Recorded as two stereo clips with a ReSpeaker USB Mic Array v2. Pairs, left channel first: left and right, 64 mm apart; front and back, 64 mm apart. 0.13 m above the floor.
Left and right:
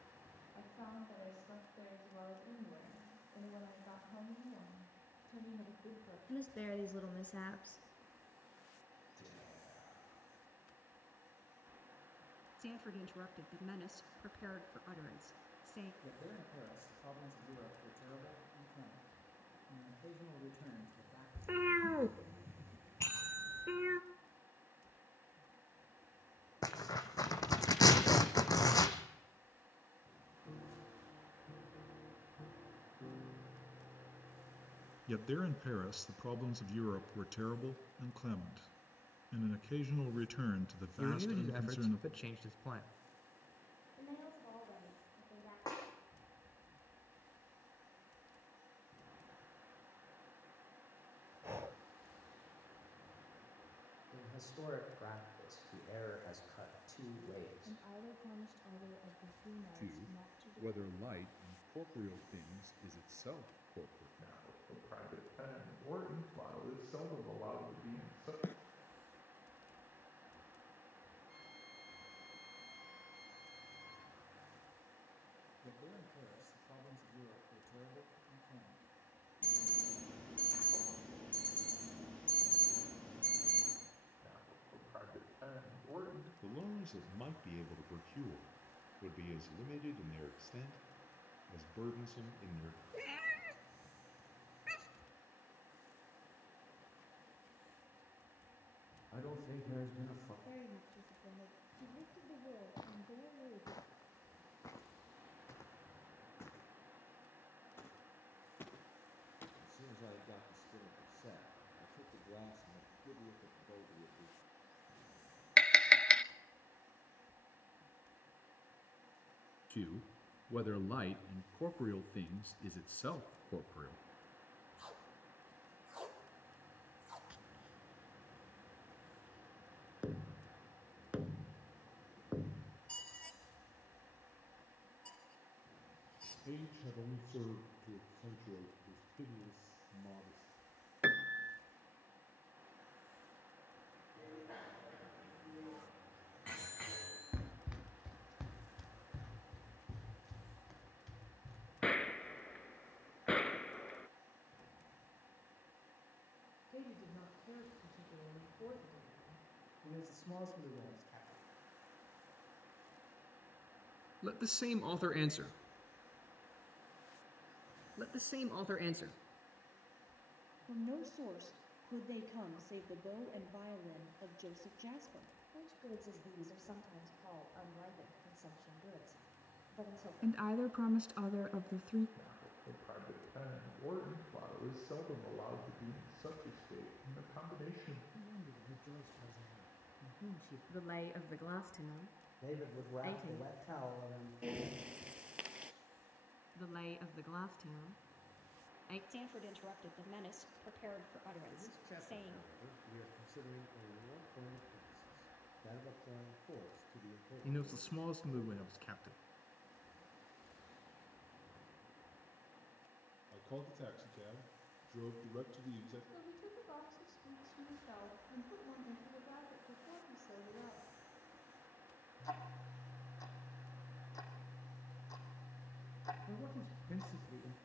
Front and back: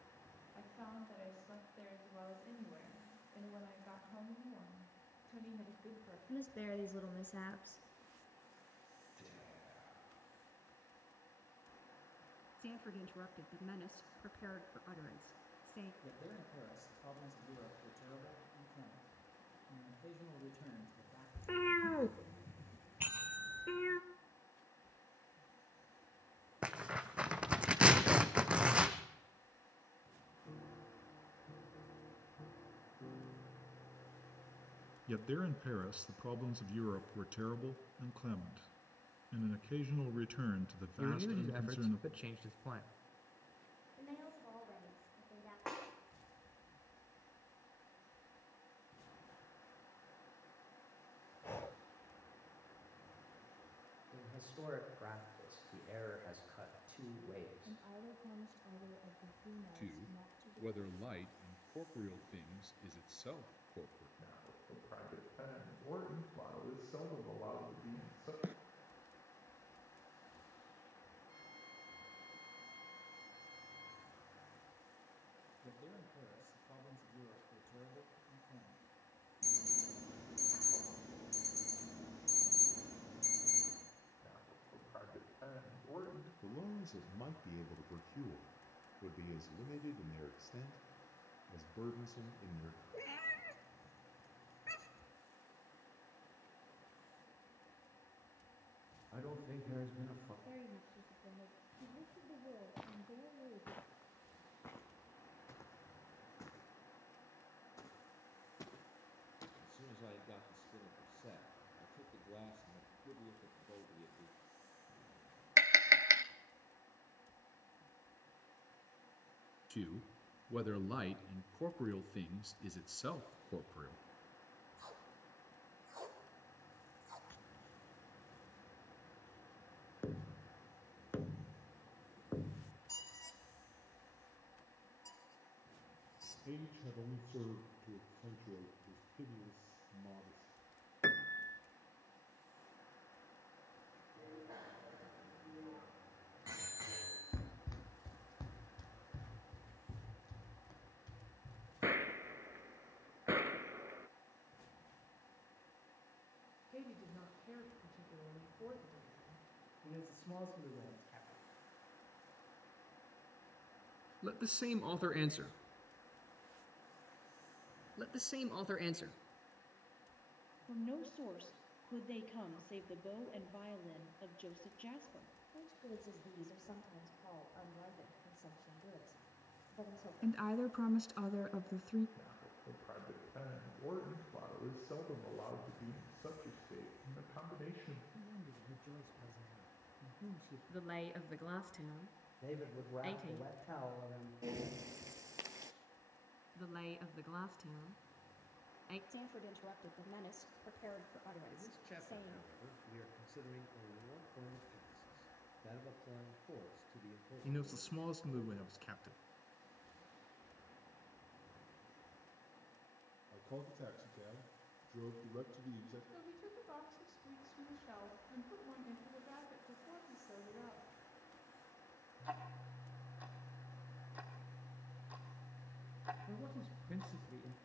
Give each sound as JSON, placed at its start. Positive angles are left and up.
{"t": 0.6, "sound": "a woman speaking", "azimuth_deg": 75, "distance_m": 10.0}
{"t": 6.3, "sound": "a woman speaking", "azimuth_deg": 40, "distance_m": 1.8}
{"t": 9.2, "sound": "whispering", "azimuth_deg": 105, "distance_m": 7.5}
{"t": 12.6, "sound": "a woman speaking", "azimuth_deg": 0, "distance_m": 1.3}
{"t": 16.0, "sound": "a man speaking", "azimuth_deg": 35, "distance_m": 6.5}
{"t": 21.4, "sound": "a cat meowing", "azimuth_deg": -45, "distance_m": 0.8}
{"t": 23.0, "sound": "a bell", "azimuth_deg": 125, "distance_m": 2.5}
{"t": 26.6, "sound": "tearing paper", "azimuth_deg": 110, "distance_m": 1.4}
{"t": 30.4, "sound": "a piano", "azimuth_deg": 45, "distance_m": 5.5}
{"t": 35.1, "sound": "a man speaking", "azimuth_deg": -170, "distance_m": 1.1}
{"t": 41.0, "sound": "a man speaking", "azimuth_deg": 155, "distance_m": 1.1}
{"t": 44.0, "sound": "a woman speaking", "azimuth_deg": 85, "distance_m": 8.5}
{"t": 45.7, "sound": "a snare drum", "azimuth_deg": 80, "distance_m": 8.5}
{"t": 51.4, "sound": "breathing", "azimuth_deg": -45, "distance_m": 0.8}
{"t": 54.1, "sound": "a man speaking", "azimuth_deg": 110, "distance_m": 6.5}
{"t": 57.6, "sound": "a woman speaking", "azimuth_deg": 180, "distance_m": 3.0}
{"t": 59.8, "sound": "a man speaking", "azimuth_deg": -100, "distance_m": 1.6}
{"t": 64.2, "sound": "a man speaking", "azimuth_deg": 25, "distance_m": 7.0}
{"t": 68.4, "sound": "a bird", "azimuth_deg": 130, "distance_m": 0.6}
{"t": 71.3, "sound": "a violin", "azimuth_deg": 5, "distance_m": 7.5}
{"t": 75.6, "sound": "a man speaking", "azimuth_deg": 55, "distance_m": 5.0}
{"t": 79.4, "sound": "an alarm", "azimuth_deg": 25, "distance_m": 5.5}
{"t": 84.2, "sound": "a man speaking", "azimuth_deg": -30, "distance_m": 5.0}
{"t": 86.4, "sound": "a man speaking", "azimuth_deg": 15, "distance_m": 2.5}
{"t": 92.9, "sound": "a cat meowing", "azimuth_deg": -10, "distance_m": 1.1}
{"t": 99.1, "sound": "a man speaking", "azimuth_deg": 120, "distance_m": 7.5}
{"t": 100.5, "sound": "a woman speaking", "azimuth_deg": 130, "distance_m": 2.5}
{"t": 102.8, "sound": "footsteps", "azimuth_deg": 85, "distance_m": 0.9}
{"t": 109.6, "sound": "a man speaking", "azimuth_deg": 80, "distance_m": 3.0}
{"t": 115.6, "sound": "tapping", "azimuth_deg": 160, "distance_m": 0.6}
{"t": 119.7, "sound": "a man speaking", "azimuth_deg": 95, "distance_m": 1.2}
{"t": 124.8, "sound": "tape being pulled", "azimuth_deg": -165, "distance_m": 2.5}
{"t": 127.3, "sound": "tapping", "azimuth_deg": -30, "distance_m": 0.7}
{"t": 132.9, "sound": "a squeak", "azimuth_deg": 20, "distance_m": 2.0}
{"t": 136.4, "sound": "a man speaking", "azimuth_deg": 135, "distance_m": 2.5}
{"t": 141.0, "sound": "a piano", "azimuth_deg": -35, "distance_m": 0.7}
{"t": 144.2, "sound": "a bicycle bell", "azimuth_deg": 160, "distance_m": 8.0}
{"t": 147.3, "sound": "running footsteps", "azimuth_deg": -35, "distance_m": 0.6}
{"t": 151.8, "sound": "a gunshot", "azimuth_deg": 160, "distance_m": 0.6}
{"t": 156.7, "sound": "a woman speaking", "azimuth_deg": 85, "distance_m": 6.5}
{"t": 159.8, "sound": "a man speaking", "azimuth_deg": 55, "distance_m": 7.0}
{"t": 164.2, "sound": "a man speaking", "azimuth_deg": -150, "distance_m": 1.1}
{"t": 168.0, "sound": "a man speaking", "azimuth_deg": -105, "distance_m": 1.2}
{"t": 170.7, "sound": "a woman speaking", "azimuth_deg": -70, "distance_m": 3.0}
{"t": 175.5, "sound": "a woman speaking", "azimuth_deg": 5, "distance_m": 6.0}
{"t": 180.2, "sound": "a woman speaking", "azimuth_deg": -105, "distance_m": 1.0}
{"t": 182.2, "sound": "a man speaking", "azimuth_deg": 55, "distance_m": 4.5}
{"t": 188.1, "sound": "a man speaking", "azimuth_deg": 135, "distance_m": 2.5}
{"t": 190.7, "sound": "a woman speaking", "azimuth_deg": 90, "distance_m": 1.7}
{"t": 192.4, "sound": "a man speaking", "azimuth_deg": 50, "distance_m": 7.5}
{"t": 194.4, "sound": "breathing", "azimuth_deg": -160, "distance_m": 1.2}
{"t": 196.6, "sound": "a woman speaking", "azimuth_deg": 110, "distance_m": 1.0}
{"t": 199.1, "sound": "a woman speaking", "azimuth_deg": -5, "distance_m": 2.5}
{"t": 201.5, "sound": "a man speaking", "azimuth_deg": 80, "distance_m": 3.0}
{"t": 207.4, "sound": "a man speaking", "azimuth_deg": 80, "distance_m": 1.2}
{"t": 213.3, "sound": "a man speaking", "azimuth_deg": -175, "distance_m": 4.0}
{"t": 216.1, "sound": "a woman speaking", "azimuth_deg": 95, "distance_m": 6.0}
{"t": 222.2, "sound": "ticking", "azimuth_deg": 115, "distance_m": 3.5}
{"t": 226.3, "sound": "a man speaking", "azimuth_deg": 110, "distance_m": 2.5}